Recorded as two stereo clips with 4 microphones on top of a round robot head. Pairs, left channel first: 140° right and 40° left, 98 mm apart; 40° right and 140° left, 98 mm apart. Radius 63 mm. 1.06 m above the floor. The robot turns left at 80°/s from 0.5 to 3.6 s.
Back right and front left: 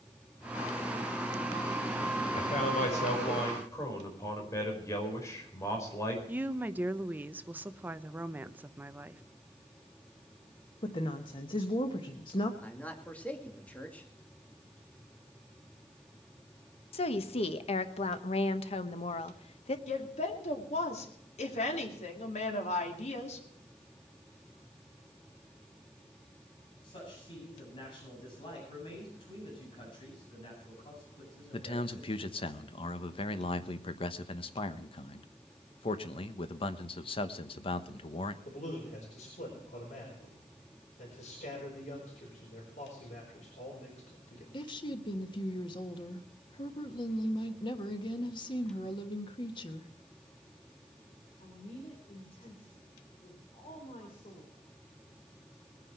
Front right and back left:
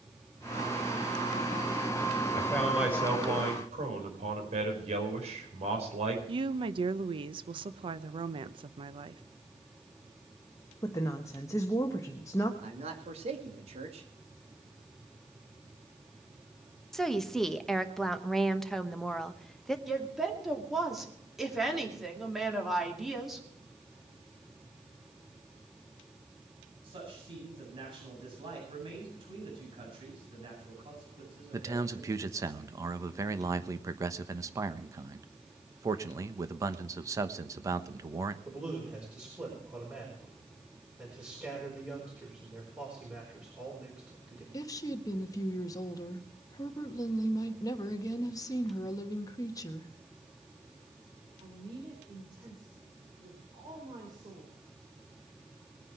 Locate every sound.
2.3 s a man speaking: 100° right, 4.5 m; by 6.2 s 160° left, 4.5 m
6.3 s a woman speaking: 110° left, 0.8 m
10.8 s a woman speaking: 100° right, 1.2 m
12.6 s a man speaking: 145° left, 2.5 m
16.9 s a woman speaking: 125° right, 1.1 m
19.9 s a woman speaking: 135° right, 2.5 m
26.8 s a man speaking: straight behind, 8.5 m
31.5 s a man speaking: 165° right, 1.1 m
38.5 s a man speaking: 145° right, 5 m
44.5 s a woman speaking: 95° right, 1.2 m
51.4 s a woman speaking: 170° right, 3 m